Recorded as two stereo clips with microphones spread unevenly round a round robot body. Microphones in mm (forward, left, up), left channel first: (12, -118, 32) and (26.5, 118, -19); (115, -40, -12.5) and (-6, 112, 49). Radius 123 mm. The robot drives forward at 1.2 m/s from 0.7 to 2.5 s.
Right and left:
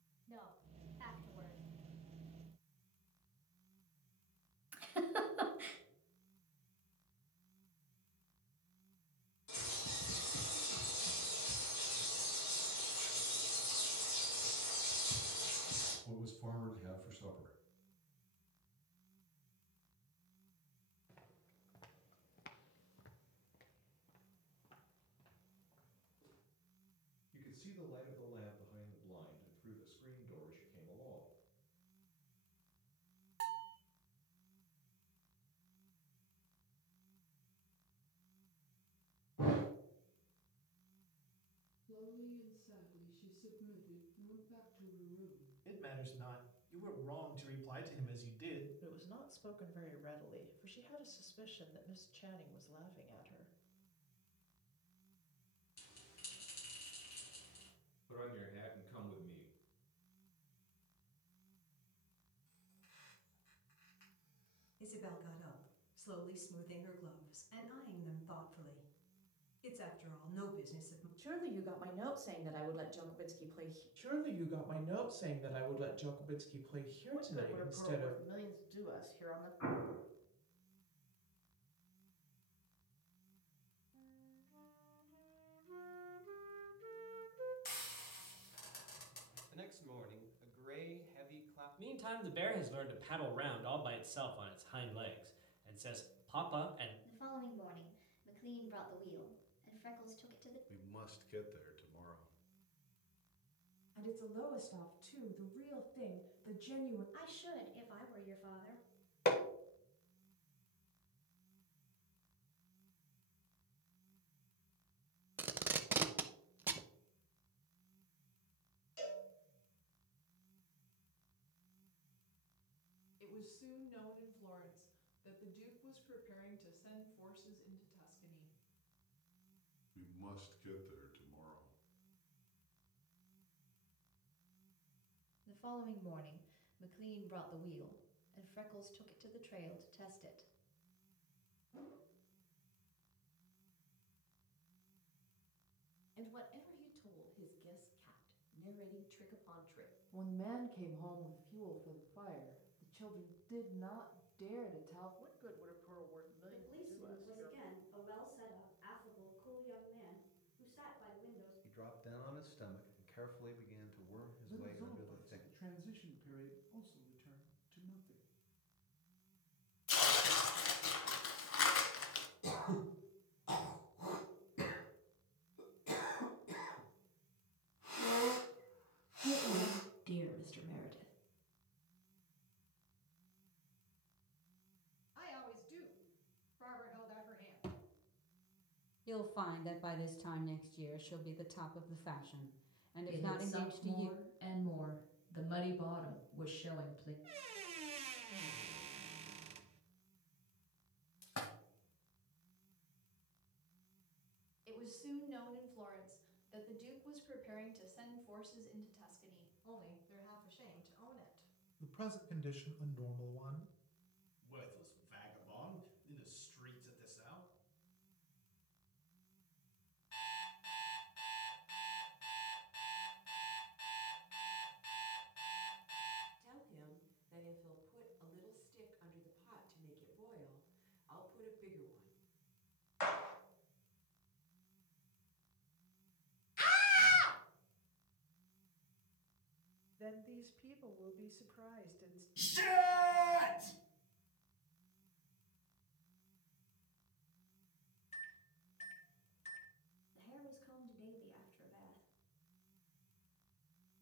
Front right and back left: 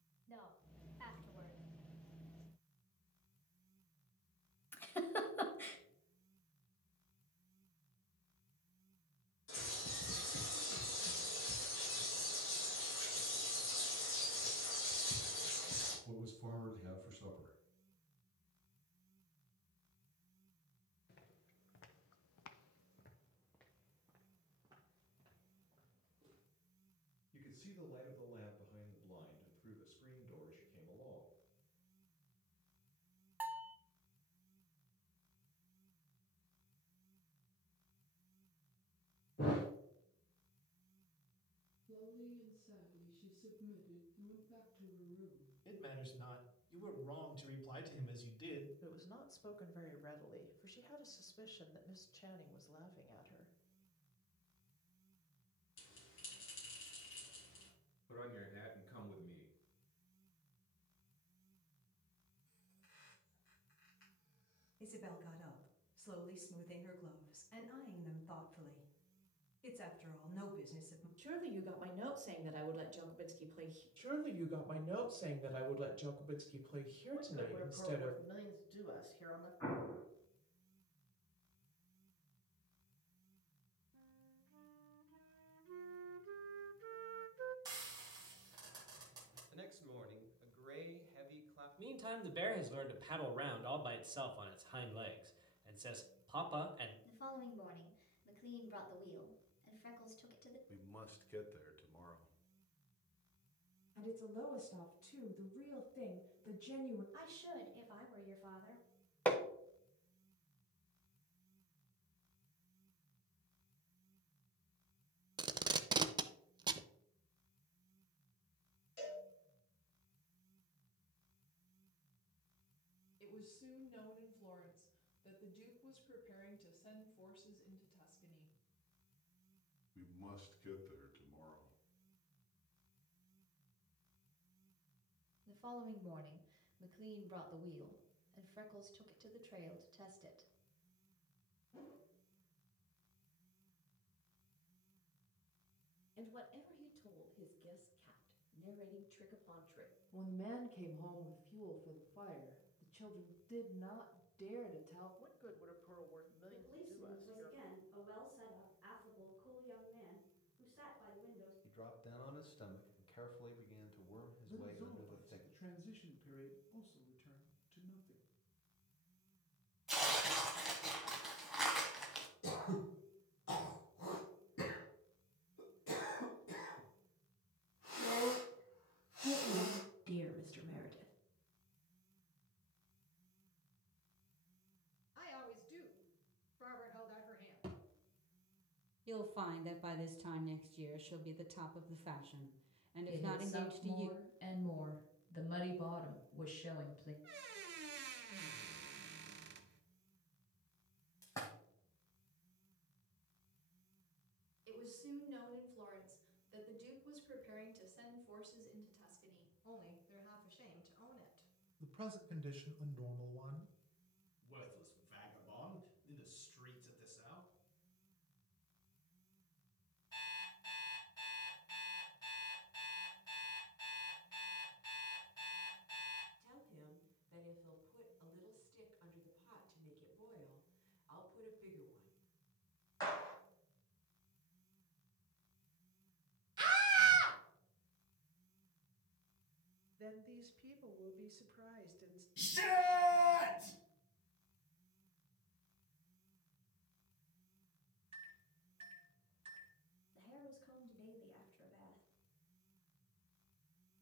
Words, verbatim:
No, afterward. What was Farmer to have for supper? You could see the light of the lamp behind the blind and through the screen door as you came along. Slowly and sadly she submitted and went back to her room. It matters not. You were wrong to reply to him as you did. But it was not spoken very readily, for she had a suspicion that Miss Channing was laughing at her. Put on your hat and come with me. Isabel got up, slowly smoothing her gloves and eyeing them thoughtfully. It's, after all, no business of... Surely you got my note saying that I would let Jokovinsky play here. Surely you got my note saying that I would let Jokovinsky play here what tonight would instead of... millions do us here on the... The next morning, a gray, heavy cloud... Meantime, the bear has learned to paddle around all by itself on its hind legs and says, Papa, and... The following morning, McLean brought the wheel, and Freckles took it to the... We must get there tomorrow. And it's a Lowestoft, too, the real thing, the genuine... I should, if I were your father. It was soon known in Florence that the Duke was preparing to send forces into Tuscany. We must get there tomorrow. The following morning, McLean brought the wheel, and Freckles took it to the trail to test it. And whatever he told, his guest capped, narrating trick upon trick. When the man came home with fuel for the fire, the children did not dare to tell. What good would a pearl worth millions do us? The policeman was again a well-set-up, affable, cool young man who sat by windows. He dropped down on his stomach and carefully began to worm his way under the thing. The transition period also returned to nothing. Dear Mister Meredith. I always do. Barbara held out her hand. You'll find that by this time next year she'll be the top of the fashion. And if it not engaged to more you... and more. The muddy bottom was showing please. It was soon known in Florence that the Duke was preparing to send forces into Tuscany. Only they're half ashamed to own it. The present condition a normal one? Worthless vagabond in the streets at this hour. Tell him that if he'll put a little stick under the pot to make it boil, I'll put a bigger one. Then these people will be surprised and... Shit! The hair was combed daily after a bath.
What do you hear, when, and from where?
0.3 s a woman speaking: 15° left, 2.5 m; by 1.6 s 30° left, 1.8 m
4.7 s a giggle: 15° left, 1.3 m
9.5 s a bird: 85° right, 3.5 m
16.1 s a man speaking: 170° left, 3 m
21.1 s footsteps: 15° right, 1.3 m; by 26.4 s 165° right, 2.5 m
27.3 s a man speaking: 40° right, 2.5 m
33.4 s a bell: 45° left, 0.8 m
39.4 s a thud: 105° right, 3 m
41.9 s a woman speaking: 135° right, 3 m
45.6 s a man speaking: 5° right, 2.5 m
48.8 s a woman speaking: 35° right, 1.4 m
55.8 s a bell: 70° right, 3.5 m
58.1 s a man speaking: 70° right, 3 m
62.5 s a squeak: 105° right, 5 m
64.8 s a woman speaking: 120° right, 2.5 m
71.2 s a woman speaking: 85° left, 1.5 m
74.0 s a woman speaking: 55° left, 1.6 m
77.1 s a man speaking: 105° right, 2 m
79.6 s an explosion: 120° right, 4.5 m
83.9 s a flute: 130° left, 0.6 m
87.7 s frying: 150° right, 1.9 m
89.5 s a man speaking: 115° left, 1.5 m
91.8 s a man speaking: 50° left, 1.4 m
97.0 s a woman speaking: 40° right, 2.5 m
100.7 s a man speaking: 65° right, 1.0 m
104.0 s a woman speaking: 100° right, 4.5 m
107.1 s a woman speaking: 145° right, 2 m
109.2 s hammering: 75° right, 0.9 m
115.4 s tape being pulled: 50° left, 0.6 m
119.0 s a cowbell: 85° right, 4 m
123.2 s a woman speaking: 85° right, 1.2 m
129.9 s a man speaking: 110° right, 2.5 m
135.5 s a woman speaking: 150° right, 1.4 m
141.7 s a whoosh: 5° right, 1.9 m
146.2 s a woman speaking: 105° right, 3 m
150.1 s a woman speaking: 20° right, 2 m
155.2 s a man speaking: 15° left, 1.4 m
156.5 s a woman speaking: 145° right, 3.5 m
161.6 s a man speaking: 45° right, 1.2 m
164.5 s a man speaking: 15° right, 2 m
169.9 s tearing paper: 135° right, 0.8 m
172.4 s throat clearing: 80° right, 3 m
179.2 s a woman speaking: 115° right, 3.5 m
185.2 s a woman speaking: 60° right, 3.5 m
187.6 s a thud: 160° right, 1.2 m
189.1 s a woman speaking: 170° right, 0.9 m
193.1 s a woman speaking: 75° right, 2.5 m
197.2 s a squeak: 160° left, 0.5 m
201.2 s a splash: 115° right, 1.7 m
204.7 s a woman speaking: 160° left, 1.9 m
209.6 s a woman speaking: 25° right, 2.5 m
211.8 s a man speaking: 160° right, 0.9 m
214.4 s a man speaking: 60° right, 4.5 m
220.1 s an alarm clock: 120° right, 3.5 m
226.4 s a woman speaking: 165° left, 2 m
233.0 s a gunshot: 120° right, 2.0 m
236.6 s a scream: 150° right, 1.6 m
240.0 s a woman speaking: 130° left, 1.2 m
242.4 s a shout: 80° right, 4 m
248.1 s a microwave: 160° right, 0.9 m
250.2 s a woman speaking: 70° right, 4 m